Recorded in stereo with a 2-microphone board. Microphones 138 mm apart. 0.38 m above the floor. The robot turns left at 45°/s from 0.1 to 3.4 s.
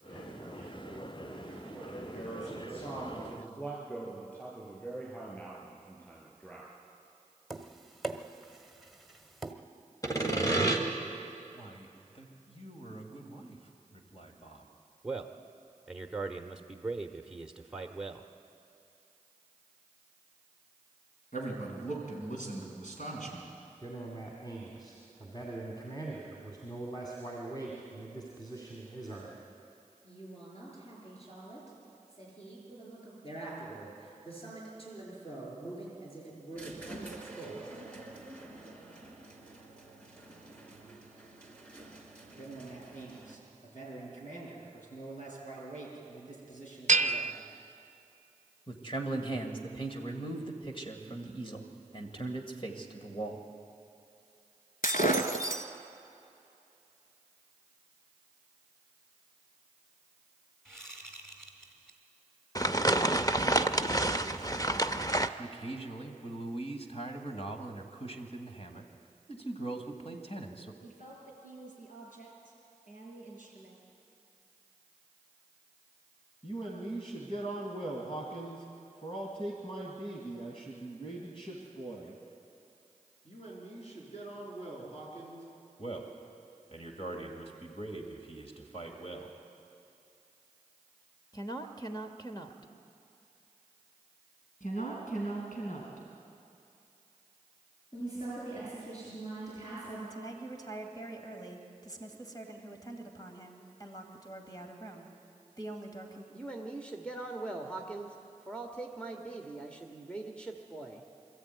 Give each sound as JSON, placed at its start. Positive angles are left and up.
{"t": 2.0, "sound": "a man speaking", "azimuth_deg": 75, "distance_m": 8.5}
{"t": 7.5, "sound": "tapping", "side_deg": 0, "distance_m": 1.1}
{"t": 10.0, "sound": "sawing", "side_deg": 25, "distance_m": 1.9}
{"t": 11.5, "sound": "a man speaking", "side_deg": 50, "distance_m": 2.5}
{"t": 15.0, "sound": "a man speaking", "side_deg": -5, "distance_m": 0.9}
{"t": 21.3, "sound": "a man speaking", "side_deg": 70, "distance_m": 4.5}
{"t": 23.8, "sound": "a man speaking", "side_deg": 30, "distance_m": 2.5}
{"t": 30.0, "sound": "a woman speaking", "side_deg": 50, "distance_m": 7.0}
{"t": 33.2, "sound": "a man speaking", "side_deg": 45, "distance_m": 6.5}
{"t": 36.5, "sound": "a squeak", "side_deg": 10, "distance_m": 3.0}
{"t": 42.4, "sound": "a man speaking", "side_deg": 65, "distance_m": 6.5}
{"t": 46.9, "sound": "a bell", "side_deg": -60, "distance_m": 0.5}
{"t": 48.7, "sound": "a man speaking", "side_deg": 40, "distance_m": 2.0}
{"t": 54.8, "sound": "breaking glass", "side_deg": 85, "distance_m": 1.1}
{"t": 60.6, "sound": "a whoosh", "side_deg": 5, "distance_m": 2.0}
{"t": 62.5, "sound": "crumpling", "side_deg": 25, "distance_m": 0.5}
{"t": 65.4, "sound": "a man speaking", "side_deg": 50, "distance_m": 1.9}
{"t": 70.8, "sound": "a woman speaking", "side_deg": 70, "distance_m": 5.5}
{"t": 76.4, "sound": "a man speaking", "side_deg": 45, "distance_m": 2.5}
{"t": 83.2, "sound": "a man speaking", "side_deg": 50, "distance_m": 5.5}
{"t": 85.8, "sound": "a man speaking", "side_deg": 45, "distance_m": 1.9}
{"t": 91.3, "sound": "a woman speaking", "side_deg": 30, "distance_m": 1.1}
{"t": 94.6, "sound": "a woman speaking", "side_deg": 70, "distance_m": 3.0}
{"t": 97.9, "sound": "a woman speaking", "side_deg": 55, "distance_m": 7.5}
{"t": 100.1, "sound": "a woman speaking", "side_deg": 30, "distance_m": 2.5}
{"t": 106.3, "sound": "a man speaking", "side_deg": 10, "distance_m": 1.3}